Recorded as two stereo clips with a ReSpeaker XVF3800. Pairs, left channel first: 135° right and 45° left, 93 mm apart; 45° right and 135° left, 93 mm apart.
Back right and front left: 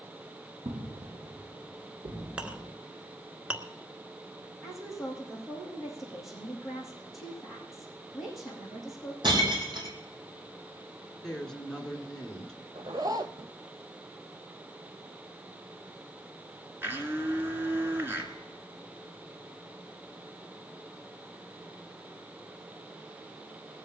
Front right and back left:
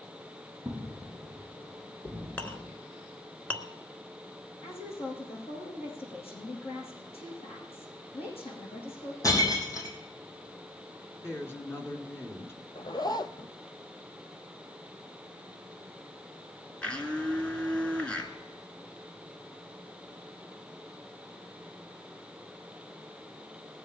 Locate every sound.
0.7 s footsteps: 40° left, 3 m; by 2.7 s 10° left, 5.5 m
2.4 s a clink: 5° right, 1.0 m
4.6 s a woman speaking: 45° right, 6.5 m
9.2 s breaking glass: 10° left, 3.5 m
11.2 s a woman speaking: 60° right, 1.8 m
12.8 s a zipper: straight ahead, 0.6 m
16.8 s a blender: 20° left, 1.8 m